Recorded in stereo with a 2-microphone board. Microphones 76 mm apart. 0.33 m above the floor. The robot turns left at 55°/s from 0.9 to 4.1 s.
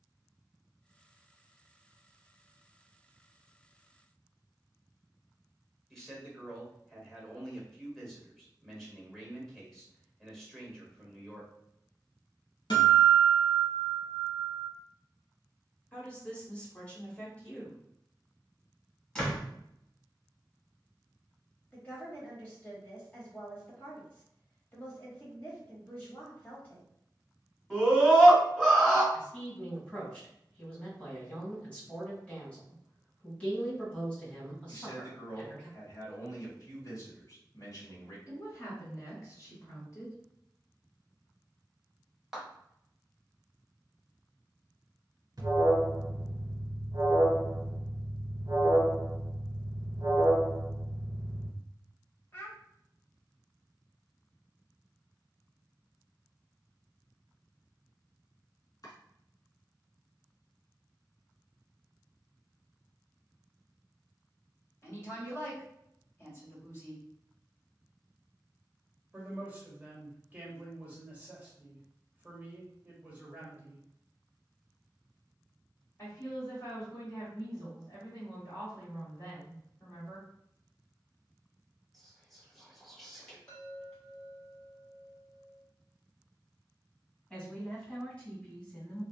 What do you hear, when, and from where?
5.9 s a man speaking: 5° left (ahead or behind), 1.2 m
12.7 s a guitar: 85° left, 1.8 m
15.9 s a woman speaking: 15° left (ahead or behind), 1.1 m
19.1 s a door slam: 15° left (ahead or behind), 1.8 m
21.7 s a woman speaking: 20° left (ahead or behind), 1.6 m
27.7 s a scream: 5° left (ahead or behind), 1.6 m
29.1 s a man speaking: 20° left (ahead or behind), 1.9 m
34.7 s a man speaking: 50° left (ahead or behind), 1.8 m
38.3 s a woman speaking: 40° left (ahead or behind), 1.9 m
42.3 s a clap: 5° right (ahead or behind), 1.4 m
45.4 s an alarm: 50° right (ahead or behind), 1.3 m
52.3 s a child speaking: 30° left (ahead or behind), 1.1 m
58.8 s chopping: 50° left (ahead or behind), 1.2 m
64.8 s a woman speaking: 35° left (ahead or behind), 1.6 m
69.1 s a man speaking: 20° right (ahead or behind), 1.2 m
76.0 s a woman speaking: 40° left (ahead or behind), 1.7 m
81.9 s whispering: 5° left (ahead or behind), 1.0 m
83.5 s a chime: 20° left (ahead or behind), 1.9 m
87.3 s a woman speaking: 15° left (ahead or behind), 2.0 m